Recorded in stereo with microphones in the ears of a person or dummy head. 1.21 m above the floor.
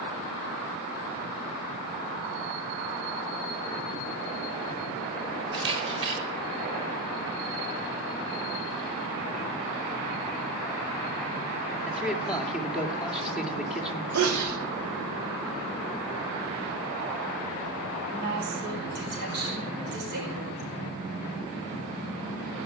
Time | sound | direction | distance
5.5 | a camera shutter | 25° right (ahead or behind) | 1.2 m
11.9 | a man speaking | 5° right (ahead or behind) | 2 m
14.1 | a sneeze | 75° right (ahead or behind) | 2.0 m
18.1 | a woman speaking | 50° right (ahead or behind) | 5 m